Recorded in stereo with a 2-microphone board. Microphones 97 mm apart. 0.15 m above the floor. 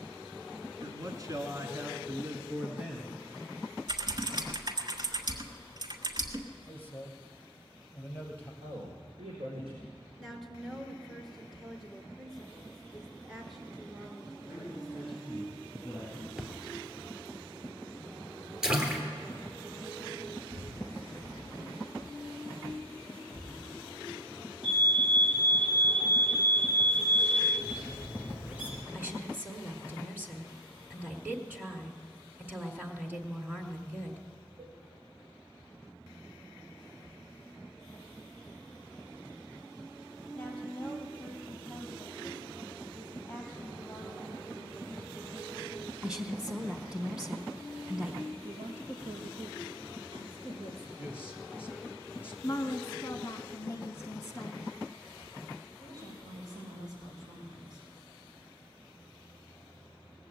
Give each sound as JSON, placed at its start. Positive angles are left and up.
{"t": 0.8, "sound": "a man speaking", "side_deg": -40, "distance_m": 1.6}
{"t": 3.9, "sound": "typing on a keyboard", "side_deg": -50, "distance_m": 1.5}
{"t": 6.7, "sound": "a man speaking", "side_deg": 20, "distance_m": 2.5}
{"t": 8.6, "sound": "a man speaking", "side_deg": -65, "distance_m": 4.5}
{"t": 10.2, "sound": "a woman speaking", "side_deg": 0, "distance_m": 2.5}
{"t": 14.4, "sound": "a man speaking", "side_deg": 20, "distance_m": 7.5}
{"t": 16.4, "sound": "a splash", "side_deg": -5, "distance_m": 2.5}
{"t": 20.5, "sound": "breathing", "side_deg": -65, "distance_m": 4.0}
{"t": 24.6, "sound": "a fire alarm", "side_deg": -10, "distance_m": 5.0}
{"t": 27.6, "sound": "a bird", "side_deg": -15, "distance_m": 2.5}
{"t": 28.9, "sound": "a woman speaking", "side_deg": -15, "distance_m": 1.5}
{"t": 34.6, "sound": "a cowbell", "side_deg": -30, "distance_m": 3.5}
{"t": 40.4, "sound": "a woman speaking", "side_deg": 15, "distance_m": 4.0}
{"t": 46.0, "sound": "a woman speaking", "side_deg": -10, "distance_m": 1.0}
{"t": 48.3, "sound": "a woman speaking", "side_deg": -50, "distance_m": 3.5}
{"t": 51.0, "sound": "a man speaking", "side_deg": -10, "distance_m": 3.0}
{"t": 52.4, "sound": "a woman speaking", "side_deg": 30, "distance_m": 1.5}
{"t": 55.8, "sound": "a woman speaking", "side_deg": -40, "distance_m": 8.0}